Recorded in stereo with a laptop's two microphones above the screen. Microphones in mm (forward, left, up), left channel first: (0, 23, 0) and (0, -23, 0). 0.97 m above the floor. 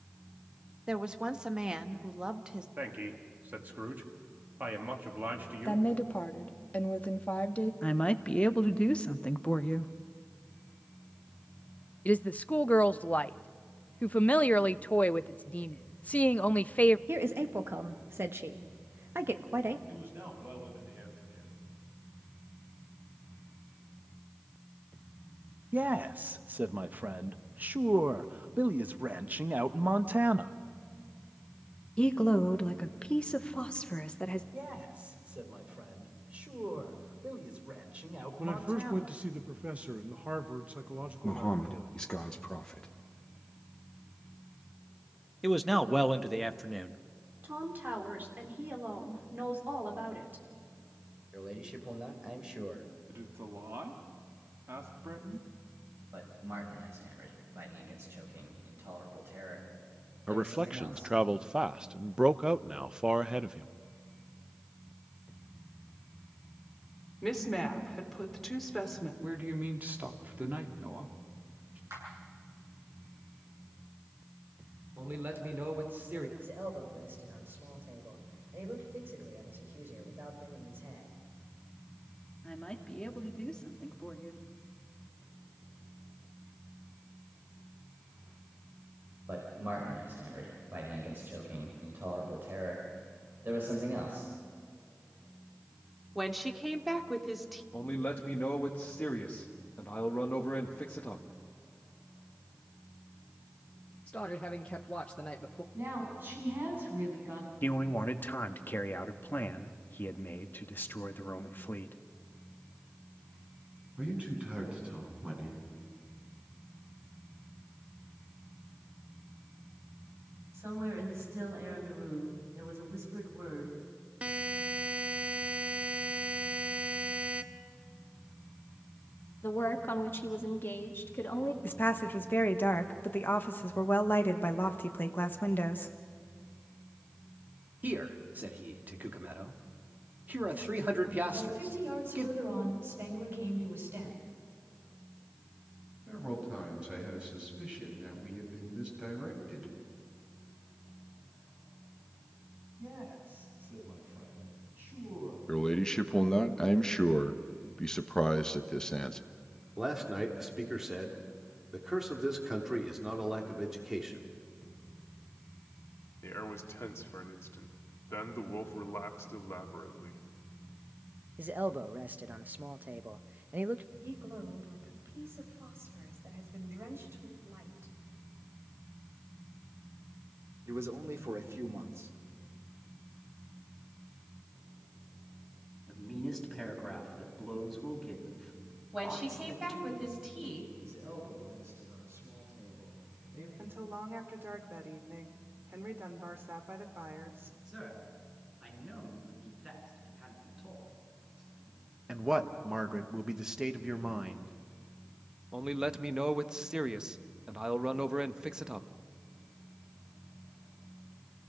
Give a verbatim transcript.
There was once a man who loved his. Thank ye, said Scrooge. I am much obliged to you. Then they departed, and within five days I might be able to do something for you. It is the schoolgirl's life, who familiarly toy with its demon, seeing only favor. Here is April come, said she. I get quite a. Who's now well into the afternoon. Yes, said my friend. Sure, Billy is ranching out in Montana. He glowed like a piece of phosphorus that has. Yes, said my friend. Sure, Billy is ranching out in Montana. When I first went to see the professor in the Harvard Psychological Muhammad is God's prophet. It was now well into the afternoon. Tom Towers, and he alone, knows all about it. Your ladyship will not, I am sure. But it's a lie? Asked Brenton. But Martin has entered, fighting against choking, intolerable terror. Her reflections traveled fast and broke out now far ahead of him. Miss Mapp had put the two specimens. Where do you mean to stop for the night, Noah? Only let me know what's serious. His elbow rested on a small table, and he looked fixedly at his accuser without bending his head. I might be able to do something for you. But Martin has entered, fighting against choking, intolerable terror. There was something else. When she came back with his teeth. Only let me know it's serious, and I'll run over and fix it up. Started having kept watch the night before. Now, she has really gone. He only wanted time to carry out a plan he had made to destroy the Roman fleet. Are you too tired to talk, my dear? Somewhere in the still air of the room, there was a whispered word. The work on which he was engaged could only... This passage was very dark, but the offices were well lighted by lofty plate glass windows. Here, said he to Cucumetto, here are three hundred piastres. Fifty yards Give... further on, Spangler came to a stand. Several times I had a suspicion that we had been misdirected. Yes, said my friend. Sure. Your ladyship will not, I am sure, be surprised at this answer. Last night, the speaker said, the curse of this country is not a lack of education. The air was tense for an instant. Then the wolf relaxed elaborately. His elbow rested on a small table, and he looked... He glowed like a piece of phosphorus that has been drenched with light. It was only for a few months. The meanest paragraph that blows will give. When she came back with his tea... His elbow rested on a small table. Until long after dark that evening, Henry Dunbar sat by the fire. Sir, I know you would be vexed if you hadn't been told. And what, Margaret, will be the state of your mind? Only let me know it's serious, and I'll run over and fix it up.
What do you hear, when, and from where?
0.9 s a woman speaking: 20° right (ahead or behind), 1.4 m
2.8 s a man speaking: 45° right (ahead or behind), 1.8 m
5.7 s a woman speaking: 35° left (ahead or behind), 1.6 m
7.8 s a woman speaking: 20° left (ahead or behind), 0.7 m
12.1 s a woman speaking: 35° left (ahead or behind), 0.5 m
17.1 s a woman speaking: 65° right (ahead or behind), 1.2 m
19.9 s a man speaking: 55° right (ahead or behind), 6 m
25.7 s a man speaking: 45° right (ahead or behind), 0.7 m
32.0 s a woman speaking: 20° left (ahead or behind), 0.8 m
34.5 s a man speaking: 40° right (ahead or behind), 3 m
38.4 s a man speaking: 30° right (ahead or behind), 1.1 m
41.2 s a man speaking: 15° left (ahead or behind), 0.9 m
45.4 s a man speaking: centre (ahead or behind), 0.8 m
47.4 s a woman speaking: 45° right (ahead or behind), 3.5 m
51.3 s a man speaking: 15° right (ahead or behind), 3.5 m
53.1 s a man speaking: 75° right (ahead or behind), 2 m
56.1 s a man speaking: 75° right (ahead or behind), 5 m
60.3 s a man speaking: 20° right (ahead or behind), 0.5 m
67.2 s a woman speaking: 5° left (ahead or behind), 3 m
69.2 s a man speaking: 40° right (ahead or behind), 2.5 m
71.9 s a clap: 90° right, 8.5 m
75.0 s a man speaking: 45° right (ahead or behind), 3 m
76.4 s a man speaking: 60° right (ahead or behind), 5 m
82.4 s a woman speaking: 20° left (ahead or behind), 2 m
89.3 s a man speaking: 45° right (ahead or behind), 4.5 m
96.2 s a woman speaking: centre (ahead or behind), 2.0 m
97.7 s a man speaking: 40° left (ahead or behind), 1.1 m
104.1 s a man speaking: 25° left (ahead or behind), 0.8 m
105.7 s a woman speaking: 50° right (ahead or behind), 9.5 m
107.6 s a man speaking: 50° left (ahead or behind), 1.4 m
114.0 s a man speaking: 25° right (ahead or behind), 8.5 m
120.5 s a woman speaking: 85° right, 7 m
124.2 s a buzzer: 25° right (ahead or behind), 0.9 m
129.4 s a woman speaking: 55° left (ahead or behind), 1.7 m
131.6 s a woman speaking: 40° left (ahead or behind), 1.0 m
137.8 s a man speaking: 40° right (ahead or behind), 2.5 m
141.3 s a woman speaking: 65° right (ahead or behind), 6 m
146.1 s a man speaking: 20° right (ahead or behind), 7 m
152.8 s a man speaking: 45° right (ahead or behind), 9 m
155.5 s a man speaking: 15° left (ahead or behind), 1.2 m
159.8 s a man speaking: 5° right (ahead or behind), 3 m
166.2 s a man speaking: 80° left, 2 m
171.4 s a man speaking: 45° right (ahead or behind), 0.7 m
174.0 s a woman speaking: 65° right (ahead or behind), 4 m
180.7 s a man speaking: 80° right, 1.9 m
185.9 s a woman speaking: centre (ahead or behind), 7 m
188.9 s a woman speaking: 10° right (ahead or behind), 6.5 m
190.8 s a man speaking: 90° right, 8 m
193.6 s a woman speaking: 50° right (ahead or behind), 2.5 m
197.7 s a man speaking: 15° right (ahead or behind), 8.5 m
202.1 s a man speaking: 15° right (ahead or behind), 1.0 m
205.5 s a man speaking: 20° right (ahead or behind), 0.7 m